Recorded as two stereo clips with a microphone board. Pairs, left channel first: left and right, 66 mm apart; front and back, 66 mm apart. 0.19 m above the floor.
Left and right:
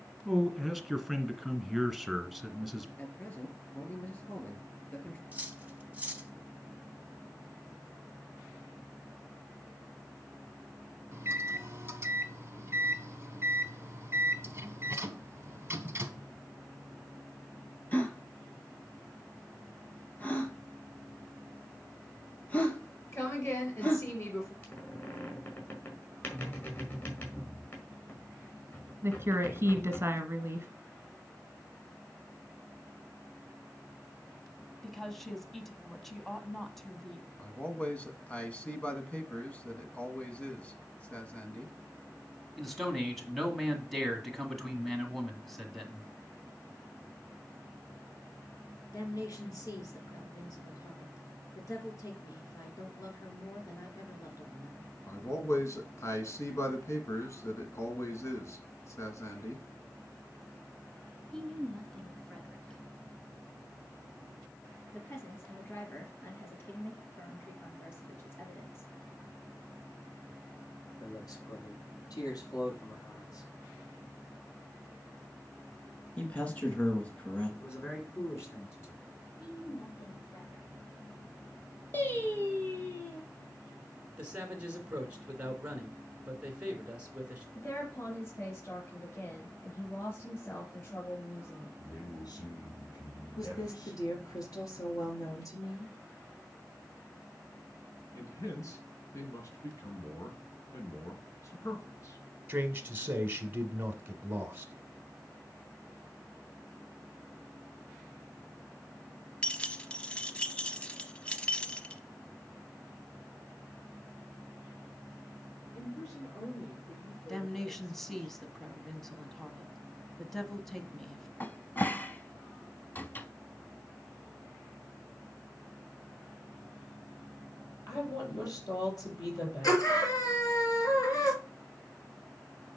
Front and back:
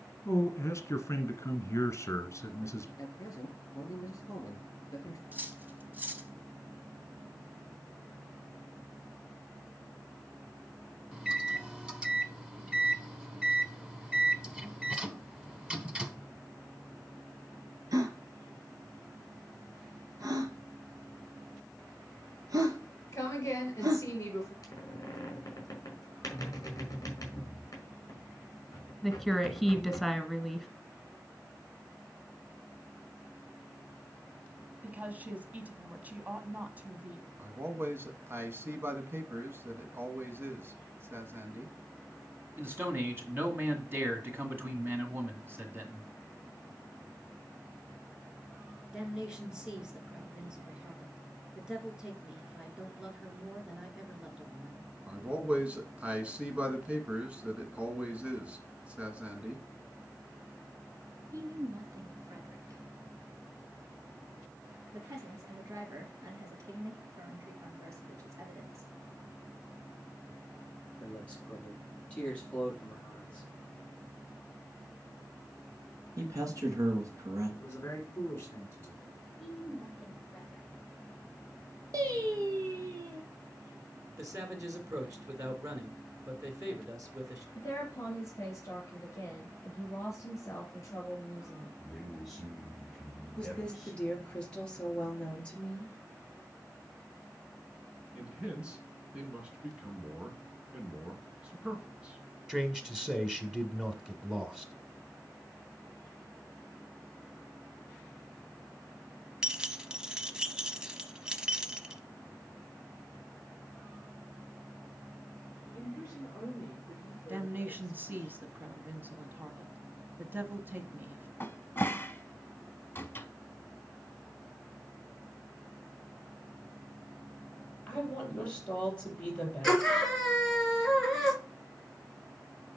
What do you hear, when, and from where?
0.2 s a man speaking: straight ahead, 1.6 m
3.0 s a man speaking: 30° left, 4 m
5.3 s cutlery clinking: 135° right, 0.9 m
11.1 s a microwave: 110° right, 1.0 m
17.9 s a gasp: 155° left, 1.2 m
23.1 s a woman speaking: 45° left, 3.5 m
24.6 s a squeak: 35° left, 5 m
29.0 s a woman speaking: 95° right, 1.5 m
34.8 s a woman speaking: 170° left, 1.1 m
37.4 s a man speaking: 150° left, 1.3 m
42.6 s a man speaking: straight behind, 1.8 m
48.9 s a woman speaking: 105° left, 3 m
55.1 s a man speaking: 115° left, 1.9 m
61.3 s a woman speaking: 170° left, 1.8 m
64.9 s a woman speaking: 140° left, 3 m
71.0 s a man speaking: 70° left, 4 m
76.2 s a man speaking: 160° left, 3 m
77.6 s a man speaking: 50° left, 2.5 m
79.4 s a woman speaking: 75° left, 4.5 m
81.9 s singing: 150° left, 2.5 m
84.2 s a man speaking: 155° right, 2.5 m
87.5 s a woman speaking: 40° left, 4.5 m
91.8 s a man speaking: 85° left, 4 m
93.4 s a woman speaking: 70° left, 3 m
98.1 s a man speaking: 110° left, 2.5 m
102.5 s a man speaking: 110° right, 1.1 m
109.4 s keys jangling: 125° left, 0.7 m
115.7 s a woman speaking: 55° left, 4.5 m
117.3 s a woman speaking: 170° left, 1.1 m
121.4 s a cupboard door: 40° left, 0.7 m
127.9 s a woman speaking: 70° left, 5.5 m
129.6 s a scream: 80° left, 3 m